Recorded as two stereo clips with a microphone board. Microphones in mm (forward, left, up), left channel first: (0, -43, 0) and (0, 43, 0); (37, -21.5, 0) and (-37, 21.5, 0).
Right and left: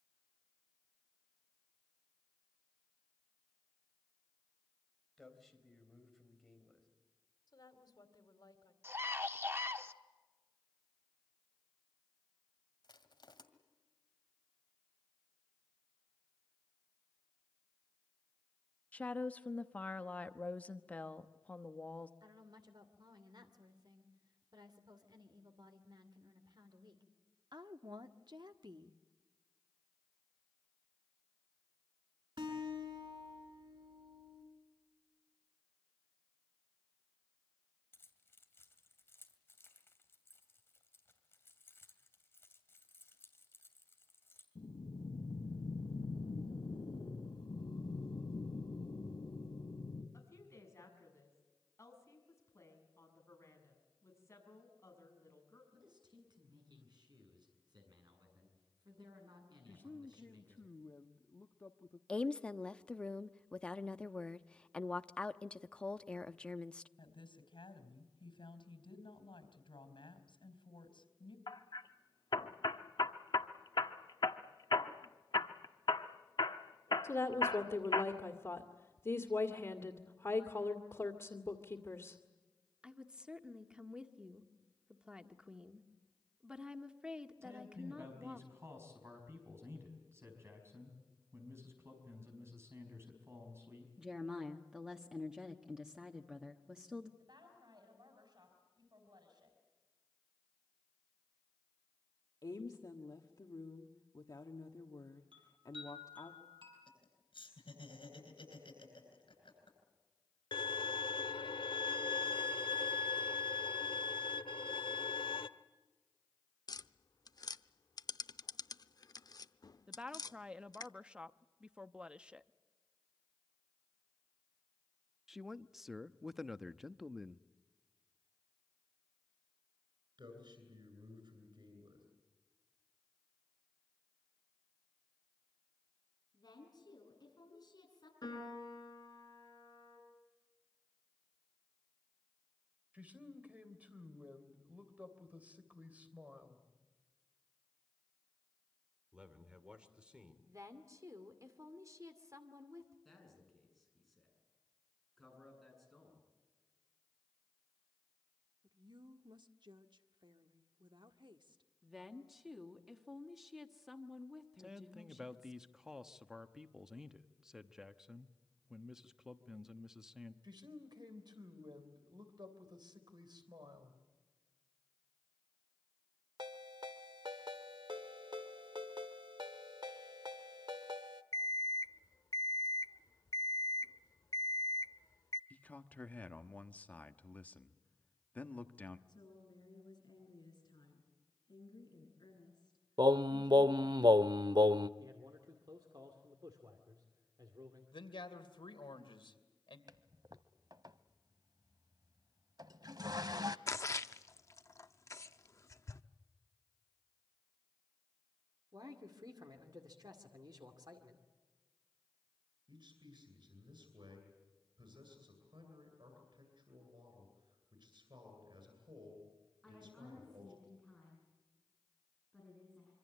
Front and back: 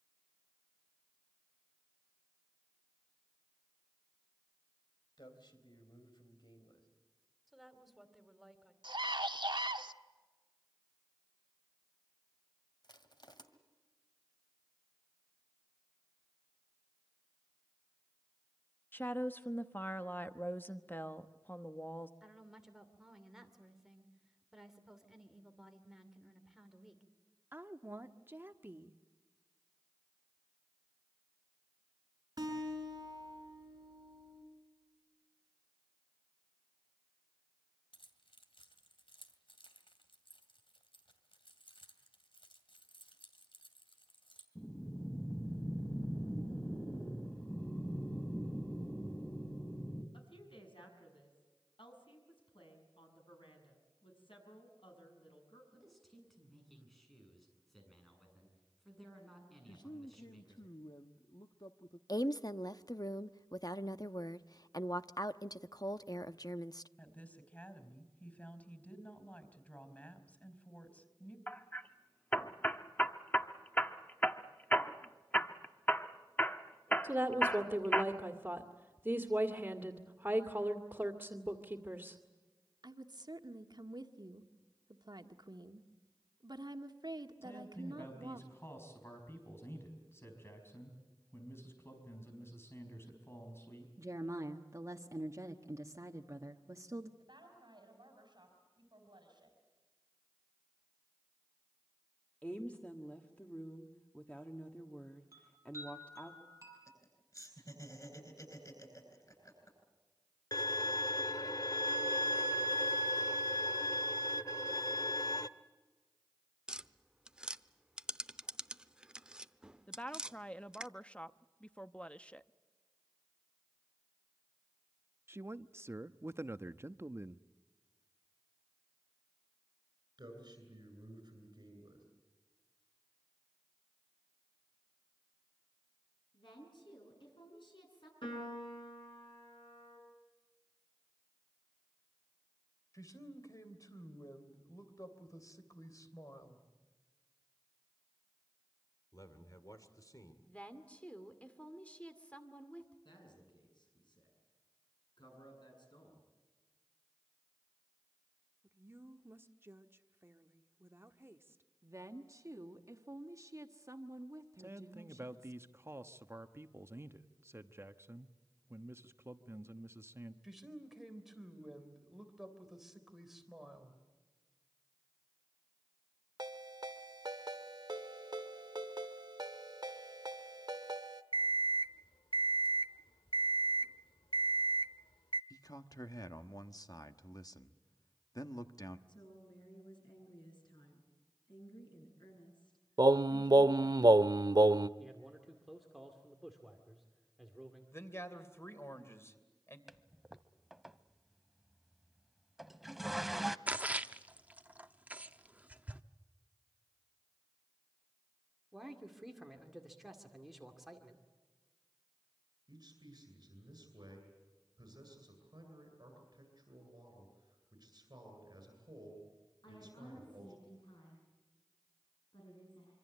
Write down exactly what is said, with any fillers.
Dove should be removed from the game list. So that was what they were like on... Shadows from the firelight rose and fell upon the walls. I don't know much about plowing and that sort of thing, but I suppose any evil-bodied man can earn a pound a week. I want Jappy. After this, Elsie was playing on the veranda with several other little girls. "What is Tate making shoes?" said Maynolwithan, "for there are not any among the shoemakers." And looked up with a... Ames then left the room without another word and walked out into the cold air of German Street. At this academy, he found he did not like to draw maps and forts. New So that was what they were like, I thought. These white-handed, high-collared clerks and bookkeepers. "I would certainly come with you," replied the Queen, "but I am afraid that I cannot walk." "Sad thing about these costs of our peoples, ain't it?" said Jackson, when Missus Cluckpins and Missus Sanders had fallen asleep. Jeremiah, the less energetic and decided brother, was still... The battle cry in a barber shop before blood is shed. Ames then left the room without another word and walked out... The battle cry in a barber shop before blood is shed. "She went, sir, with another gentleman." Dove should be removed from the game list. Then, too, if only she had suffered... She soon came to and looked up with a sickly smile. Levin had watched the scene. Then, too, if only she had someone with... "That is the case," he said. "Cover up that stone." "But you must judge fairly, without haste." Then, too, if only she had someone with her. "Sad thing about these costs of our peoples, ain't it?" said Jackson, when Missus Clubpins and Missus Sand... She soon came to and looked up with a sickly smile. She cocked her head on one side to listen, then looked down. So Mary was angry this time, angry in earnest. Boom, boom, boom, boom. He had one or two close calls from the bushwhackers as roving. Then gathered three oranges and... Why are you free from it under the stress of unusual excitement? Each species in this way possesses a primary architectural model which is followed as a whole in spite of all... I have not seen it in time, but it is a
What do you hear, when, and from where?
5.2 s a man speaking: 5° right, 4.5 m
7.5 s a woman speaking: 120° right, 2.5 m
8.8 s a scream: 150° left, 1.3 m
12.8 s crushing: 60° right, 2 m
18.9 s a woman speaking: 50° right, 1.1 m
22.2 s a woman speaking: 65° left, 3 m
27.5 s a woman speaking: 90° left, 1.2 m
32.4 s a guitar: 110° left, 7 m
37.9 s keys jangling: 30° right, 2.5 m
44.5 s breathing: 105° right, 2 m
50.1 s a woman speaking: 35° right, 6 m
55.7 s a man speaking: 60° left, 8.5 m
59.7 s a man speaking: 30° right, 0.8 m
62.1 s a woman speaking: 15° right, 0.7 m
67.0 s a woman speaking: 100° right, 4 m
71.5 s hammering: 100° right, 1.1 m
77.0 s a woman speaking: 140° right, 2.0 m
82.8 s a woman speaking: 165° left, 1.6 m
87.4 s a man speaking: 30° left, 4.5 m
94.0 s a woman speaking: 165° left, 1.3 m
97.2 s a woman speaking: 120° left, 5.5 m
102.4 s a woman speaking: 100° right, 1.4 m
105.3 s a chime: 95° left, 5.5 m
106.9 s laughter: 80° right, 10 m
110.5 s a violin: 75° right, 0.8 m
116.7 s tapping: 130° right, 0.6 m
119.9 s a woman speaking: 30° left, 0.6 m
125.3 s a man speaking: 175° left, 0.6 m
130.2 s a man speaking: 110° left, 8.5 m
136.3 s a woman speaking: 50° right, 6 m
138.2 s a piano: 50° right, 7.5 m
142.9 s a man speaking: 15° left, 3 m
149.1 s a man speaking: 10° left, 2.5 m
150.4 s a woman speaking: 45° left, 2 m
153.1 s a man speaking: 5° right, 8.5 m
158.6 s a woman speaking: 90° left, 1.4 m
161.8 s a woman speaking: 175° left, 1.4 m
164.6 s a man speaking: 170° left, 1.1 m
170.4 s a man speaking: 65° left, 3.5 m
176.4 s a ringtone: 115° left, 1.2 m
181.3 s an alarm clock: 45° right, 0.6 m
185.5 s a man speaking: 25° right, 1.2 m
189.1 s a woman speaking: 55° right, 9.5 m
193.0 s singing: 115° left, 0.6 m
195.0 s a man speaking: 60° left, 2.5 m
197.9 s a man speaking: 90° right, 2.5 m
199.9 s a toilet flushing: 60° left, 0.8 m
203.7 s a splash: 140° right, 0.8 m
208.7 s a man speaking: 65° left, 2 m
212.7 s a man speaking: 110° left, 9.5 m
219.6 s a woman speaking: 5° right, 7.5 m